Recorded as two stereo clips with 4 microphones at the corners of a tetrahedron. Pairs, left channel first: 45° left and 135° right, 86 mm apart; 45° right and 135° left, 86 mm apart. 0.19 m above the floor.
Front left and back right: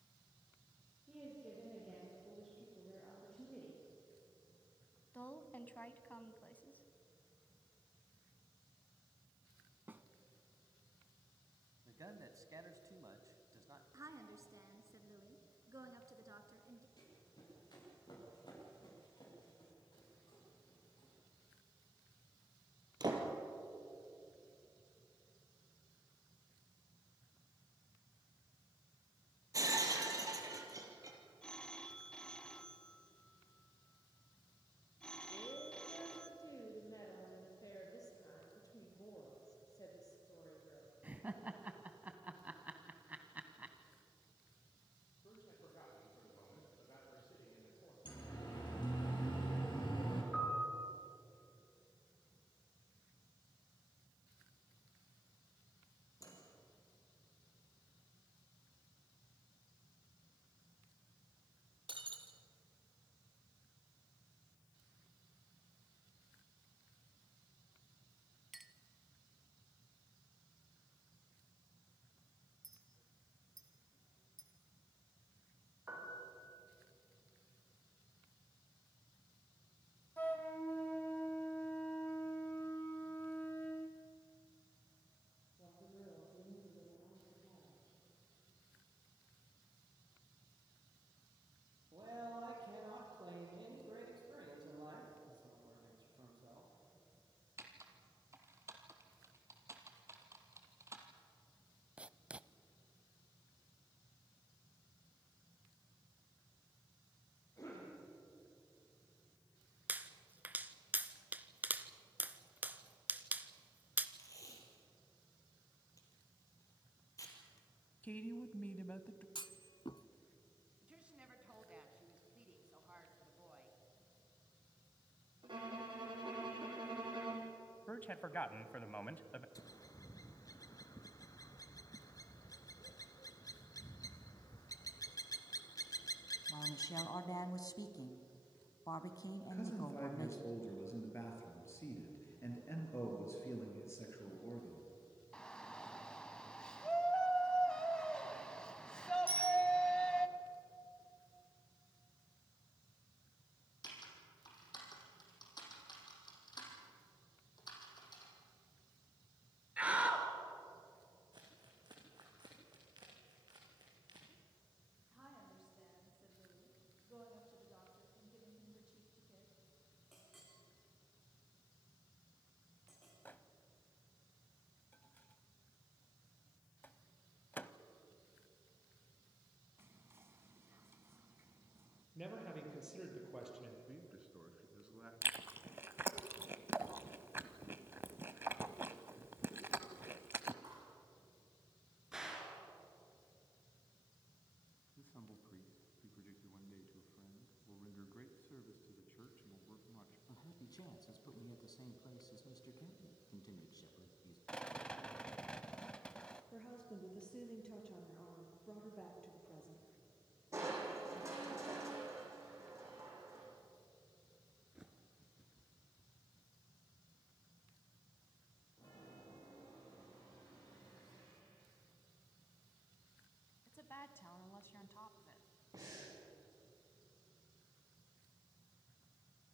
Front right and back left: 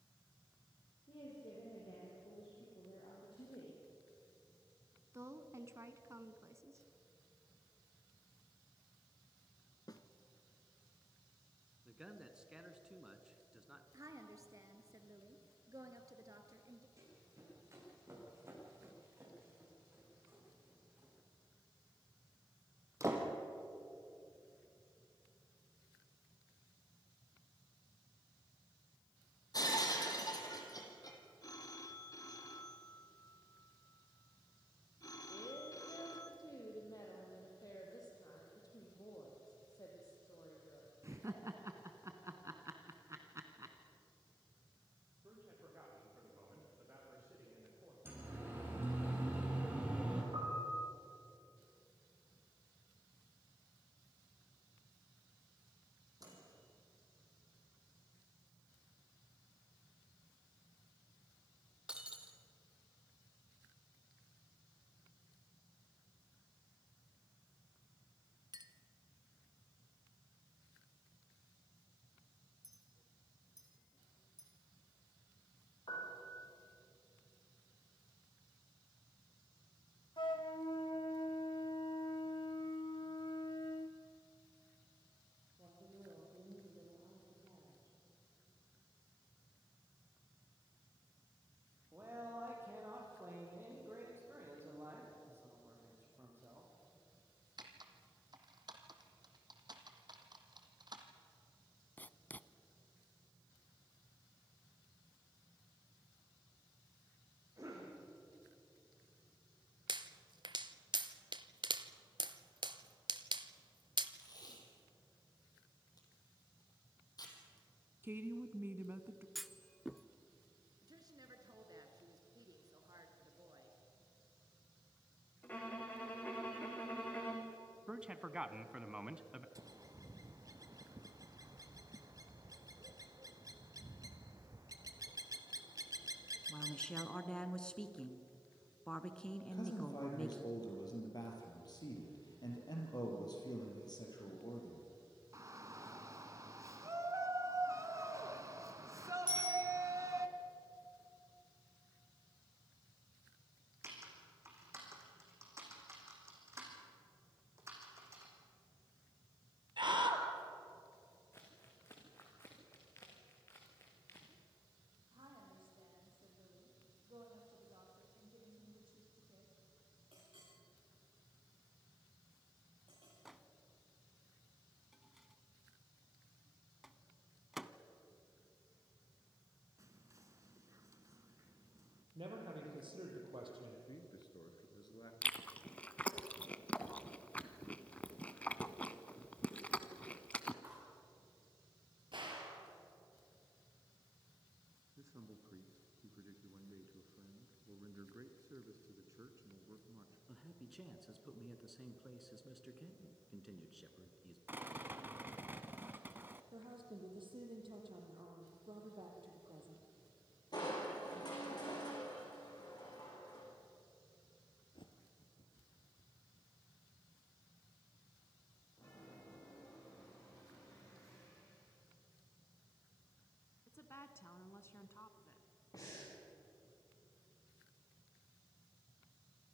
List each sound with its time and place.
1.1 s a woman speaking: 55° right, 6.5 m; by 3.8 s 30° right, 5.5 m
5.1 s a woman speaking: 105° left, 1.4 m
9.9 s a snare drum: 70° right, 1.0 m
11.8 s a man speaking: 150° right, 1.6 m
13.9 s a woman speaking: straight behind, 2.5 m
17.0 s running footsteps: 85° left, 10 m; by 21.1 s 65° left, 10.5 m
23.0 s a door slam: 170° right, 3.5 m
29.5 s breaking glass: 90° right, 3 m
31.4 s a phone ringing: 30° right, 1.4 m
35.3 s a woman speaking: straight ahead, 5 m
41.0 s laughter: 165° left, 1.4 m
45.2 s a man speaking: 80° left, 9 m
48.0 s a siren: 75° left, 7 m; by 50.2 s 60° left, 5 m
50.3 s a piano: 130° left, 4 m
56.2 s a microwave: 90° left, 4.5 m
61.9 s breaking glass: 145° right, 2.5 m
68.5 s a clink: 135° left, 1.0 m
72.6 s a clink: 90° right, 2.5 m
75.9 s a piano: 70° right, 9 m
80.2 s a flute: 25° right, 1.6 m
85.6 s a woman speaking: 90° left, 4.5 m
91.9 s a man speaking: 165° right, 6 m
97.6 s typing on a keyboard: 170° left, 2 m
102.0 s writing: 75° right, 0.5 m
107.6 s a cough: 85° left, 10 m
109.9 s a pop: 155° left, 1.0 m
114.2 s tape being pulled: 5° right, 4 m
118.0 s a woman speaking: 100° left, 1.2 m
119.3 s a clunk: 45° left, 0.7 m
120.8 s a woman speaking: 150° left, 2.5 m
125.4 s a violin: 115° right, 4.5 m
127.9 s a man speaking: 75° left, 1.1 m
129.6 s a bird: 90° left, 1.2 m
136.5 s a woman speaking: 30° left, 1.5 m
139.4 s a man speaking: 10° right, 5 m
145.3 s a shout: 120° left, 1.7 m
149.3 s a bicycle bell: 110° left, 8.5 m
153.8 s typing on a keyboard: 80° left, 5 m
159.8 s a scream: 150° left, 3 m
161.3 s crumpling: 105° right, 5 m
165.1 s a woman speaking: 145° left, 7.5 m
170.1 s a clink: 140° left, 9.5 m
173.2 s a microwave: 55° left, 0.8 m
179.8 s whispering: 175° left, 1.5 m
182.2 s a man speaking: 140° left, 5 m
183.9 s a man speaking: 60° right, 2.5 m
185.2 s chewing: 100° right, 0.8 m
190.6 s a thud: 165° right, 8 m
192.1 s a gunshot: 145° left, 4 m
195.0 s a man speaking: 105° left, 1.6 m
200.3 s a man speaking: 45° left, 1.9 m
204.5 s a rattle: 110° left, 1.0 m
206.5 s a woman speaking: 125° left, 4.5 m
210.5 s crushing: 80° right, 5.5 m
214.8 s a bird: 55° right, 1.6 m
218.8 s a chime: 10° left, 7 m
223.7 s a woman speaking: 5° right, 1.5 m
225.7 s breathing: 90° right, 9 m